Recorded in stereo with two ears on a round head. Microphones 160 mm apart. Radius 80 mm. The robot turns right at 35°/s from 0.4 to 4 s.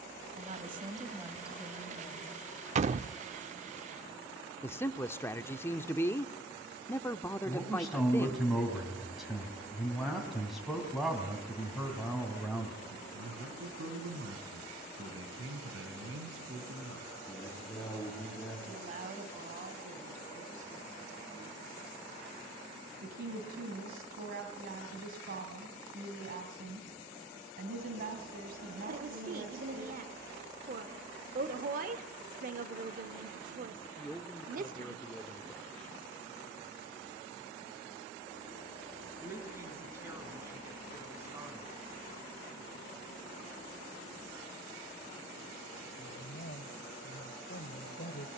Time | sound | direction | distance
0.3 | a woman speaking | 40° right | 2.5 m
2.8 | a door slam | 40° right (ahead or behind) | 0.5 m
4.6 | a man speaking | 15° left (ahead or behind) | 0.7 m
7.5 | a man speaking | centre (ahead or behind) | 3 m
12.9 | a man speaking | 75° right (ahead or behind) | 4 m
17.3 | a man speaking | 5° left (ahead or behind) | 7 m
18.7 | a woman speaking | 45° right (ahead or behind) | 3.5 m
23.0 | a woman speaking | 55° right (ahead or behind) | 3 m
28.9 | a woman speaking | 45° right (ahead or behind) | 1.1 m
34.0 | a man speaking | 5° left (ahead or behind) | 1.2 m
39.2 | a woman speaking | 15° right (ahead or behind) | 4 m
46.0 | a woman speaking | 60° left (ahead or behind) | 2 m